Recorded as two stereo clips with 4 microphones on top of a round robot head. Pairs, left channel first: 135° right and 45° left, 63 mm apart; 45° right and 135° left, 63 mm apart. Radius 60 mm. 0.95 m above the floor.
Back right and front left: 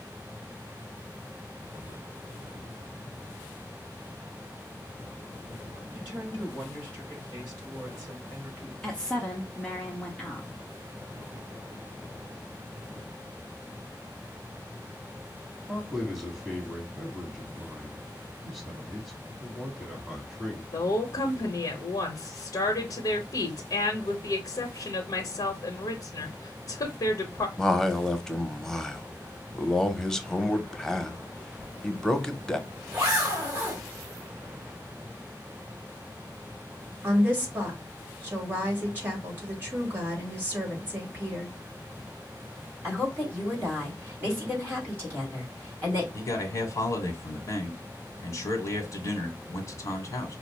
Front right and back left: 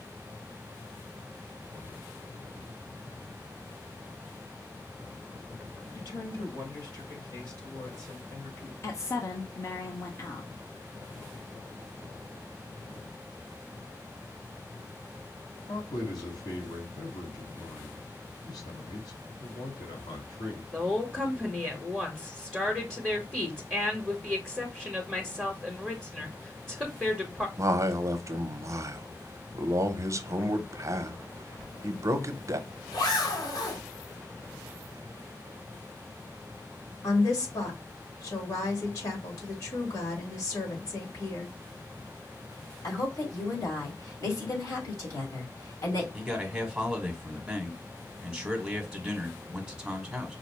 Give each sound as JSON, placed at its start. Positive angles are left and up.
{"t": 6.0, "sound": "a woman speaking", "azimuth_deg": -25, "distance_m": 3.0}
{"t": 8.8, "sound": "a woman speaking", "azimuth_deg": -60, "distance_m": 1.0}
{"t": 15.7, "sound": "a man speaking", "azimuth_deg": -45, "distance_m": 1.9}
{"t": 20.7, "sound": "a woman speaking", "azimuth_deg": -125, "distance_m": 0.9}
{"t": 27.6, "sound": "a man speaking", "azimuth_deg": 140, "distance_m": 0.7}
{"t": 31.6, "sound": "a zipper", "azimuth_deg": -20, "distance_m": 1.2}
{"t": 37.0, "sound": "a woman speaking", "azimuth_deg": -15, "distance_m": 2.0}
{"t": 42.8, "sound": "a woman speaking", "azimuth_deg": -15, "distance_m": 3.0}
{"t": 46.1, "sound": "a man speaking", "azimuth_deg": -140, "distance_m": 1.1}